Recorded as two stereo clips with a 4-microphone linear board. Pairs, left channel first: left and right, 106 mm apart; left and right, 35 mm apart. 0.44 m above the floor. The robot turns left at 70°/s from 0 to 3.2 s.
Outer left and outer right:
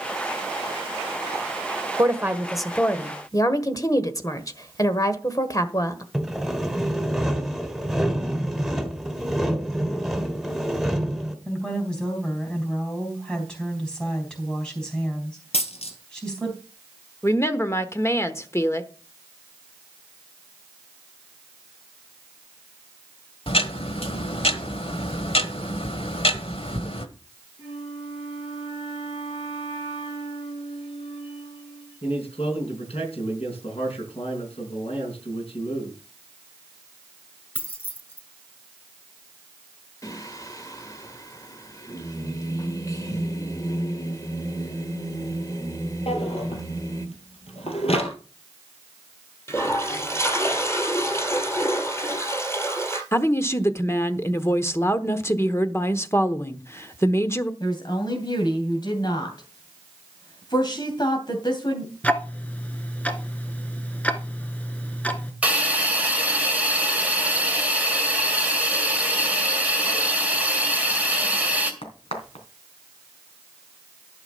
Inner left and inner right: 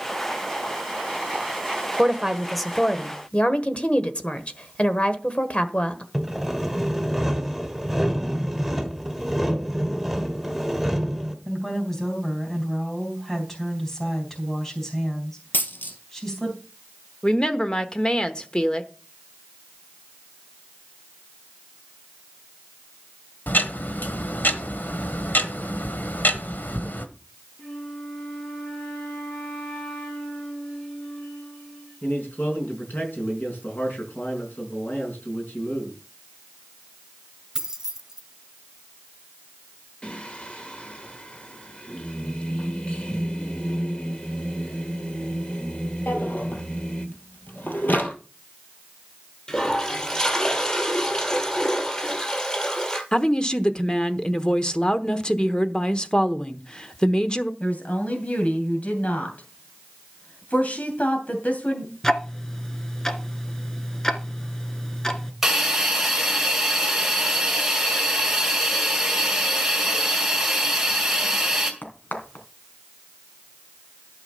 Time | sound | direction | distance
2.0 | a woman speaking | 135° right | 1.2 m
6.1 | sawing | centre (ahead or behind) | 1.6 m
11.4 | a woman speaking | 10° left (ahead or behind) | 4 m
15.5 | a dropped coin | 75° left (ahead or behind) | 2 m
17.2 | a woman speaking | 25° left (ahead or behind) | 1.1 m
23.5 | ticking | 65° left (ahead or behind) | 1.3 m
27.6 | a flute | 55° left (ahead or behind) | 7.5 m
32.0 | a man speaking | 70° left (ahead or behind) | 5 m
37.5 | keys jangling | 15° right (ahead or behind) | 1.7 m
40.0 | singing | 35° left (ahead or behind) | 1.6 m
46.1 | a drawer | 75° left (ahead or behind) | 2.5 m
49.5 | a toilet flushing | 25° left (ahead or behind) | 2.0 m
53.1 | a woman speaking | 25° left (ahead or behind) | 1.0 m
57.6 | a woman speaking | 45° left (ahead or behind) | 2.5 m
62.0 | ticking | 15° left (ahead or behind) | 1.4 m
65.4 | a hiss | 15° right (ahead or behind) | 2.5 m
71.8 | a crack | 70° left (ahead or behind) | 3 m